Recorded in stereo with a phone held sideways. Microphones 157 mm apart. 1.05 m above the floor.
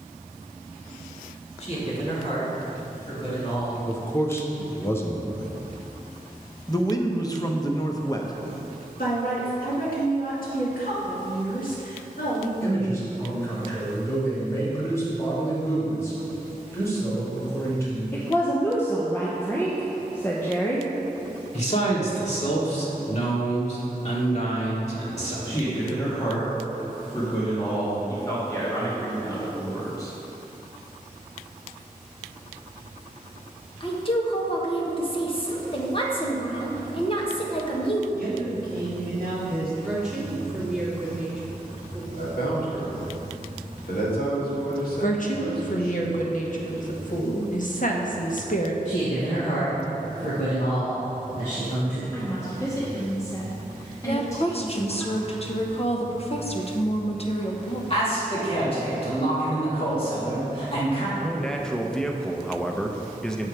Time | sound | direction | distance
1.6 | a man speaking | 45° left (ahead or behind) | 1.6 m
3.9 | a man speaking | 15° left (ahead or behind) | 0.7 m
6.7 | a man speaking | 25° left (ahead or behind) | 0.6 m
9.0 | a woman speaking | 65° left (ahead or behind) | 2 m
12.6 | a man speaking | 20° left (ahead or behind) | 2 m
18.1 | a woman speaking | 15° left (ahead or behind) | 0.6 m
21.5 | a man speaking | 45° left (ahead or behind) | 1.1 m
25.4 | a man speaking | 30° left (ahead or behind) | 1.4 m
28.1 | a man speaking | 20° left (ahead or behind) | 1.8 m
33.8 | a woman speaking | 35° left (ahead or behind) | 1.0 m
38.1 | a man speaking | 60° right (ahead or behind) | 1.2 m
39.8 | a woman speaking | 5° right (ahead or behind) | 2 m
42.1 | a man speaking | 75° left (ahead or behind) | 1.8 m
45.0 | a woman speaking | 55° left (ahead or behind) | 0.9 m
48.9 | a man speaking | 50° left (ahead or behind) | 1.4 m
52.1 | a woman speaking | 20° left (ahead or behind) | 1.3 m
54.0 | a woman speaking | 40° left (ahead or behind) | 0.7 m
57.9 | a man speaking | 40° left (ahead or behind) | 2 m
61.2 | a man speaking | 5° left (ahead or behind) | 0.5 m